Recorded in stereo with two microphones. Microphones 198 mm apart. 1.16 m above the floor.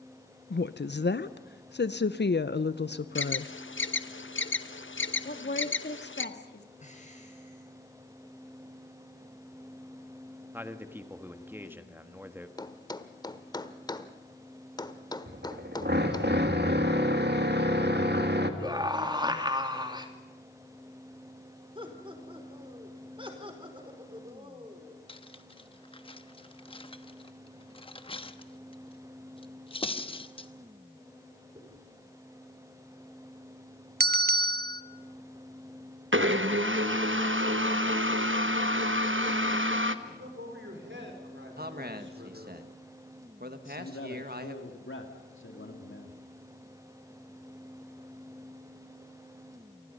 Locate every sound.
0.5 s a woman speaking: 60° left (ahead or behind), 0.6 m
3.1 s an alarm: 80° left, 0.9 m
5.2 s a woman speaking: 60° left (ahead or behind), 1.7 m
6.8 s breathing: 40° left (ahead or behind), 5 m
10.5 s a man speaking: 10° right (ahead or behind), 1.5 m
12.6 s a thud: 20° left (ahead or behind), 1.2 m
15.3 s a drill: 60° right (ahead or behind), 1.9 m
18.6 s a scream: 20° right (ahead or behind), 3 m
21.8 s laughter: 25° right (ahead or behind), 4.5 m
25.1 s cutlery clinking: 25° left (ahead or behind), 1.0 m
31.6 s chewing: 30° right (ahead or behind), 4 m
34.0 s a bell: 55° right (ahead or behind), 0.8 m
36.1 s a blender: 80° right, 1.2 m
40.0 s a man speaking: 70° right (ahead or behind), 4.5 m
41.6 s a man speaking: 50° right (ahead or behind), 1.5 m
43.6 s a man speaking: 80° left, 3 m